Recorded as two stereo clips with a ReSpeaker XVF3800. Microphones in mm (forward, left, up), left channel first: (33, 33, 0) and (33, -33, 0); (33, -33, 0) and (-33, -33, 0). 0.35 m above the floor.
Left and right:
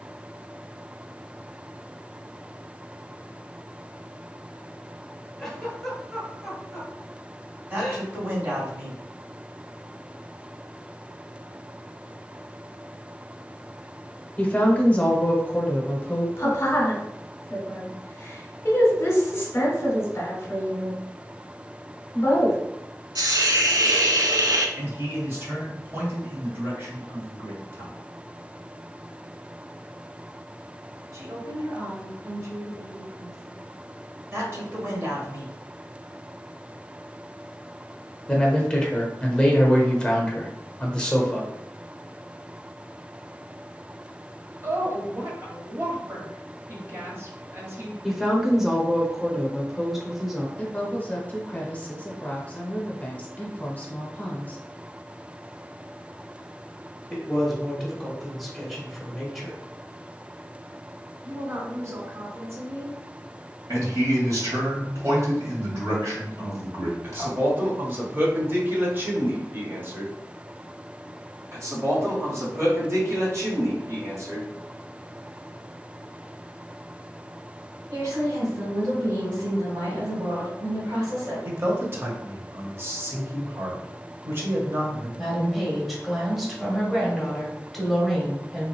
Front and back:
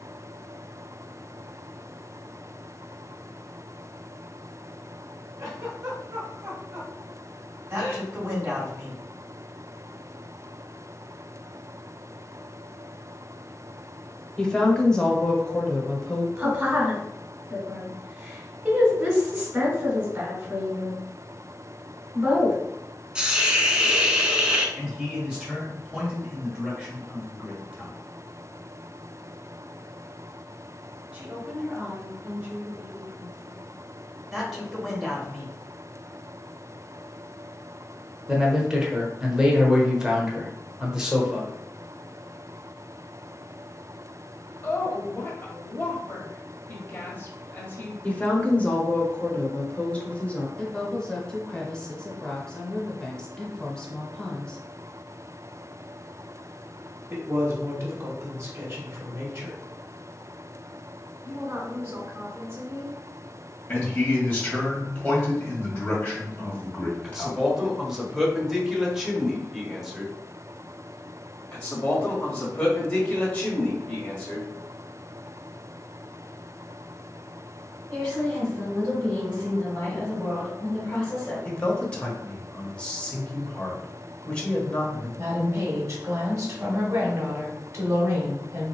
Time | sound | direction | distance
5.4 | a giggle | straight behind | 1.3 m
7.7 | a man speaking | 140° right | 1.7 m
14.4 | a woman speaking | 60° left | 0.8 m
16.4 | a woman speaking | 130° left | 1.3 m
23.1 | a hiss | 105° right | 0.7 m
24.8 | a man speaking | 110° right | 1.9 m
31.1 | a woman speaking | 120° right | 1.4 m
34.3 | a man speaking | 95° right | 1.4 m
38.3 | a man speaking | 125° left | 0.8 m
44.6 | a woman speaking | 55° right | 1.4 m
48.0 | a woman speaking | 10° right | 0.9 m
50.6 | a woman speaking | 60° left | 1.0 m
57.1 | a man speaking | straight behind | 1.2 m
61.2 | a woman speaking | 130° right | 2 m
63.7 | a man speaking | 70° right | 2 m
67.0 | a man speaking | 105° right | 1.0 m
71.5 | a man speaking | 65° right | 1.6 m
77.9 | a woman speaking | 65° right | 1.8 m
81.5 | a man speaking | 65° right | 1.0 m
85.2 | a woman speaking | straight behind | 1.5 m